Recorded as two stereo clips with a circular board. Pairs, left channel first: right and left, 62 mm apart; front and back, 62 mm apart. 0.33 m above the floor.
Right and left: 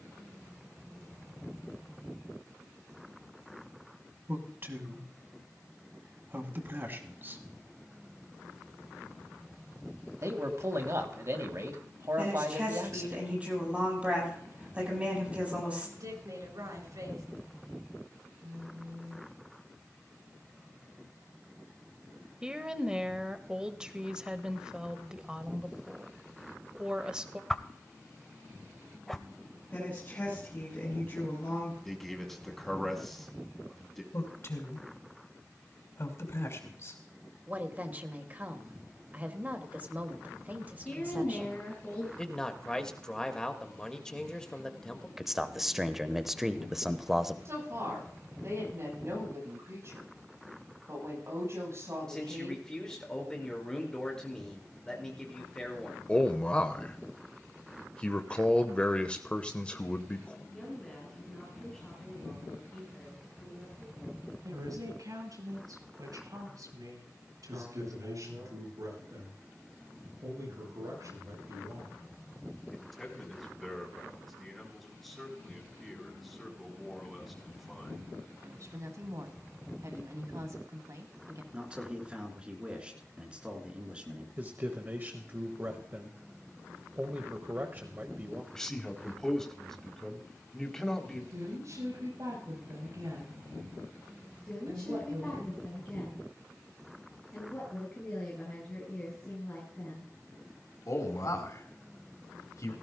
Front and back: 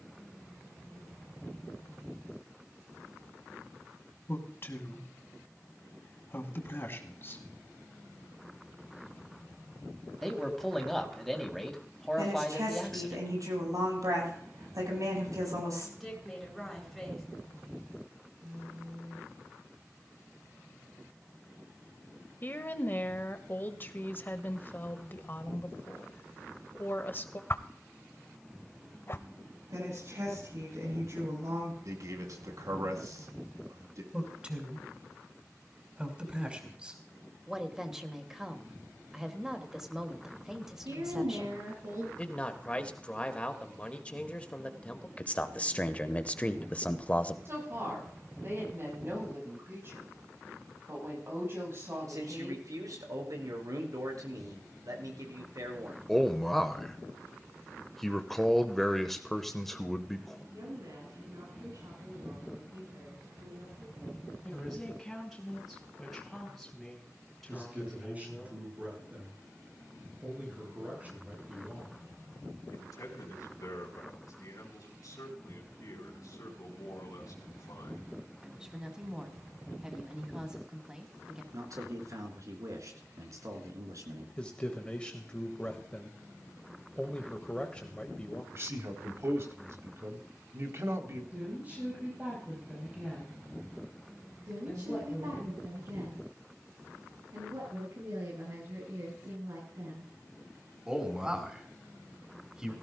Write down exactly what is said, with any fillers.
Book two of the Passions. They were pulling up, at any rate, horrified at the accident. And he drew a long breath, like a man who feels almost... Dick made a wry face. Here and there, old trees had been felled the autumn before, or a squaw. Then his chest heaved, and he drew a long... They gave it the caress. Book two of the Passions. What adventure may come? I have not at this moment the faintest Here conception. Did not Christ drive out the money changers from the temple? Could stop the stranger in mid-street with some plausible... So far, they had met no living creature. But when Ojo saw the Since you refused to open your room door to me, let me give you fair warning. Oh my. He recalled various persons who would be... There is a countenance which haunts me. His divination drew breath, and only her correction might be wrong. In ten minutes thereabouts, the animals would certainly appear in a circle more or less confined. Wish for nothing more. Have you any cause of complaint against... Not till he had found what he wished and installed the Englishman. His divination drew breath, then only her correction might be wrong. You see how composed he has become, and you cannot be... Didn't you be back with them again? Didn't you be back with them again? And what will the camellia behind her ears seem like then? Oh my.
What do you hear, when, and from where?
4.3 s a man speaking: 45° left, 2 m
10.2 s a man speaking: 85° left, 2 m
12.2 s a woman speaking: 160° left, 9.5 m
16.0 s a woman speaking: 90° left, 5 m
18.4 s a phone buzzing: 150° left, 10 m
22.4 s a woman speaking: 25° left, 1.2 m
27.5 s a whoosh: 5° right, 0.7 m
29.7 s a woman speaking: 155° right, 8.5 m
31.9 s a man speaking: 175° right, 2.5 m
34.1 s a man speaking: 110° right, 2.5 m
37.5 s a woman speaking: 105° left, 1.4 m
40.9 s a woman speaking: 160° right, 7.5 m
42.2 s a man speaking: 25° right, 1.3 m
45.2 s a man speaking: 15° left, 0.9 m
47.5 s a woman speaking: 135° left, 9 m
52.1 s a man speaking: 170° right, 4.5 m
56.1 s a man speaking: 75° right, 0.9 m
60.5 s a woman speaking: 170° right, 7.5 m
64.4 s a woman speaking: 90° left, 7.5 m
67.5 s a man speaking: 115° left, 9 m
72.7 s a man speaking: 5° right, 3 m
78.4 s a woman speaking: 105° left, 2.0 m
81.5 s a man speaking: 165° left, 3.5 m
84.4 s a man speaking: 55° left, 1.2 m
88.5 s a man speaking: 165° right, 2 m
91.3 s a woman speaking: 115° left, 8 m
94.5 s a woman speaking: 160° right, 6 m
100.9 s a man speaking: 105° right, 3 m